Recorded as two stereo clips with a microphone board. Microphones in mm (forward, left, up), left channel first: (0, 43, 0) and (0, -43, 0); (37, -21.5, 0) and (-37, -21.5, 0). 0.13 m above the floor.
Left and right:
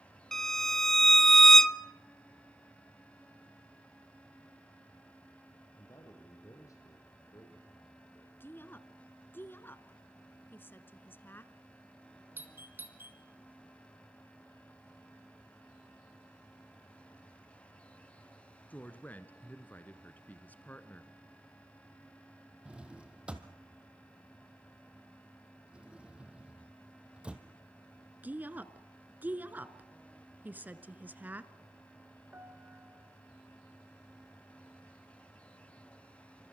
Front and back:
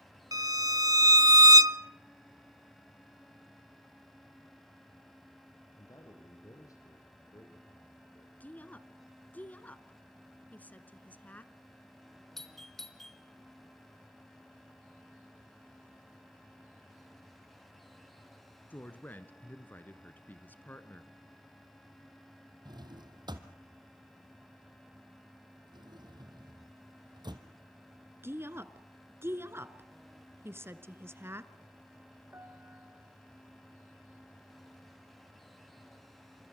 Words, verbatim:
Gee up, gee up, he said to his hat. George went and invited her to be his partner. Gee up, gee up, he said to his hat.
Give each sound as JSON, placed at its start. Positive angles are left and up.
{"t": 0.3, "sound": "a violin", "azimuth_deg": 170, "distance_m": 0.5}
{"t": 5.8, "sound": "a man speaking", "azimuth_deg": 40, "distance_m": 4.5}
{"t": 8.4, "sound": "a woman speaking", "azimuth_deg": 50, "distance_m": 1.2}
{"t": 12.4, "sound": "a doorbell", "azimuth_deg": -80, "distance_m": 2.0}
{"t": 18.7, "sound": "a woman speaking", "azimuth_deg": 40, "distance_m": 1.4}
{"t": 22.6, "sound": "a drawer", "azimuth_deg": -170, "distance_m": 1.9}
{"t": 28.2, "sound": "a woman speaking", "azimuth_deg": -150, "distance_m": 1.3}
{"t": 32.3, "sound": "a piano", "azimuth_deg": -145, "distance_m": 0.9}